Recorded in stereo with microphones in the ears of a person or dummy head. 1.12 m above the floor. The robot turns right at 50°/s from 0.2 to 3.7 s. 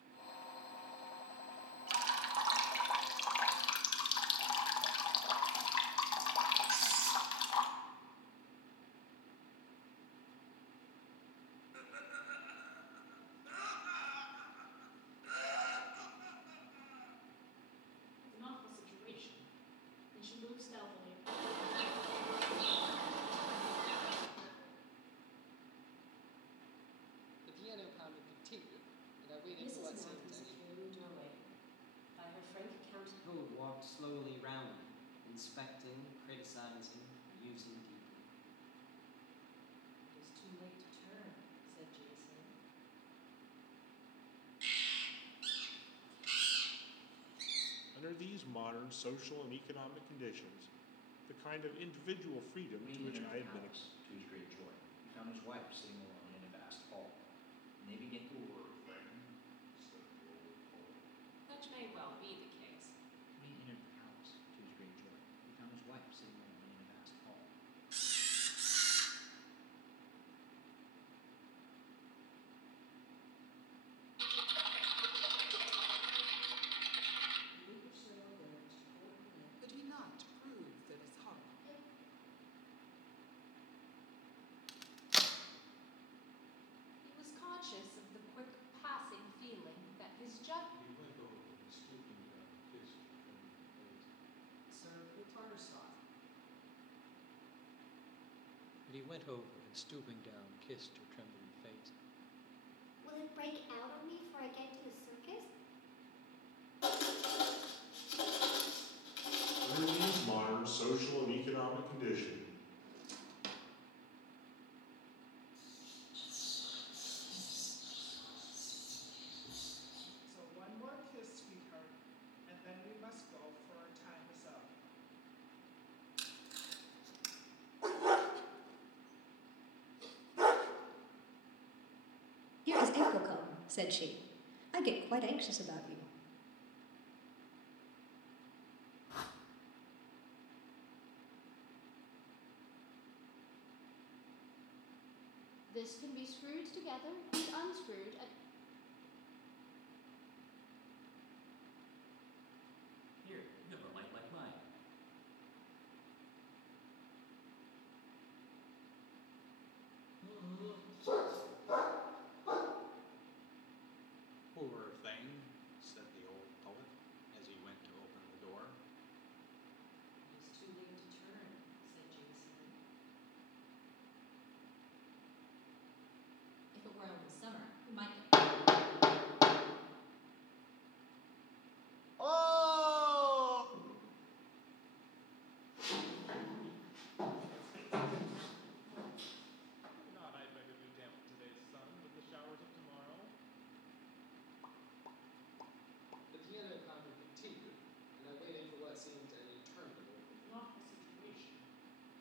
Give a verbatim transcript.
People walked slowly round me, inspecting, criticizing, musing deeply. It is too late to turn, said Jason. Under these modern social and economic conditions, the kind of individual freedom to which I had been exposed. To his great joy, he found his wife sitting alone in a vast hall, and they began to work. Which may well be the case. When he entered the house, to his great joy, he found his wife sitting alone in a vast hall. Could he not prove that his heart? He was conscious of the quick passing feeling that his judgment. But he went over and stooping down, kissed her trembling face. Will it break out on me before I get to the circus? In these modern social and economic conditions, so one more kiss, sweetheart, and then we must go, for our time is up. Here is Apricot, said she. I get quite anxious about you. This can be screwed together and unscrewed at... Here, you have a light like mine. Poor thing, said the old poet as he went to open the door. It is too late to turn, said Jason. If it were only summer, we might get... Oh! Not I'd better do damp today's sun with the showers of tomorrow. Tatiana found her continued, and I waited for what seemed an interminable, if not a situation.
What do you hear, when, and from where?
1.9 s dripping: 60° right, 1.0 m; by 7.7 s 35° left, 1.0 m
6.7 s writing: 35° right (ahead or behind), 2 m
11.7 s laughter: 75° right (ahead or behind), 2.5 m
18.2 s a woman speaking: 20° left (ahead or behind), 4 m
21.3 s a bird: 40° right (ahead or behind), 0.7 m
24.4 s a gunshot: 30° left (ahead or behind), 1.5 m
27.5 s a man speaking: 35° right (ahead or behind), 1.3 m
29.6 s a woman speaking: 40° right (ahead or behind), 5 m
33.2 s a man speaking: 75° left (ahead or behind), 1.4 m
40.0 s a woman speaking: 30° right (ahead or behind), 4.5 m
44.6 s a bird: 75° right (ahead or behind), 1.6 m
48.0 s a man speaking: 40° left (ahead or behind), 0.6 m
52.8 s a man speaking: 20° left (ahead or behind), 2.5 m
58.3 s a man speaking: 10° right (ahead or behind), 4.5 m
61.5 s a woman speaking: 40° right (ahead or behind), 2.5 m
63.4 s a man speaking: 40° left (ahead or behind), 0.9 m
67.9 s a camera shutter: 30° right (ahead or behind), 0.8 m
74.2 s typing on a keyboard: 25° right (ahead or behind), 0.7 m
77.5 s a woman speaking: 50° left (ahead or behind), 1.9 m
79.6 s a woman speaking: 75° right (ahead or behind), 1.2 m
81.6 s a violin: 50° left (ahead or behind), 5.5 m
84.7 s a crack: 10° left (ahead or behind), 0.8 m
87.0 s a woman speaking: 30° left (ahead or behind), 2 m
90.7 s a man speaking: 60° left (ahead or behind), 5 m
94.7 s a woman speaking: 75° right (ahead or behind), 5 m
98.9 s a man speaking: centre (ahead or behind), 0.6 m
103.0 s a woman speaking: 80° left, 2.5 m
106.8 s writing: 65° left (ahead or behind), 2 m
109.7 s a man speaking: 60° left (ahead or behind), 4.5 m
112.8 s a drawer: 55° right (ahead or behind), 0.9 m
115.5 s whispering: 80° left, 2.5 m
120.3 s a woman speaking: 10° left (ahead or behind), 5 m
126.2 s tape being pulled: 65° right (ahead or behind), 1.1 m
127.8 s a dog barking: 25° right (ahead or behind), 0.7 m
132.7 s a woman speaking: 50° right (ahead or behind), 1.8 m
139.1 s a whoosh: 65° left (ahead or behind), 0.7 m
145.7 s a woman speaking: 25° left (ahead or behind), 0.6 m
147.3 s a snare drum: 65° right (ahead or behind), 1.8 m
153.2 s a man speaking: 75° right (ahead or behind), 2.0 m
160.2 s a dog barking: 35° left (ahead or behind), 3.5 m
164.6 s a man speaking: 35° left (ahead or behind), 1.4 m
170.2 s a woman speaking: 70° left (ahead or behind), 4.5 m
176.7 s a woman speaking: 40° right (ahead or behind), 5 m
178.3 s hammering: 30° left (ahead or behind), 0.8 m
182.2 s a shout: 15° right (ahead or behind), 0.7 m
183.7 s footsteps: 75° left (ahead or behind), 4.5 m; by 189.9 s 25° right (ahead or behind), 5.5 m
190.0 s a man speaking: 10° right (ahead or behind), 1.0 m
194.6 s a pop: 45° left (ahead or behind), 0.8 m
196.3 s a man speaking: 30° left (ahead or behind), 3.5 m
200.3 s a woman speaking: 35° left (ahead or behind), 3.5 m